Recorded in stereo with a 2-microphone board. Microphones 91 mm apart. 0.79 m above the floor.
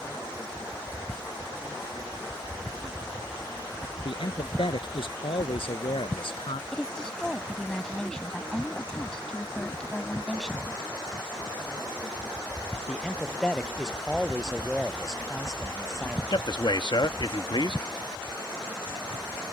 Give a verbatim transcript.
The empathetic is always aware of this. It is destroyed for the imagination by any attempt to refer to organization. The empathetic is always aware of this constant and silent. Just this way, sir, if you please.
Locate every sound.
4.0 s a man speaking: 70° left (ahead or behind); by 6.6 s 85° left
6.7 s a woman speaking: 10° left (ahead or behind)
12.9 s a man speaking: 5° left (ahead or behind)
16.3 s a man speaking: 60° left (ahead or behind)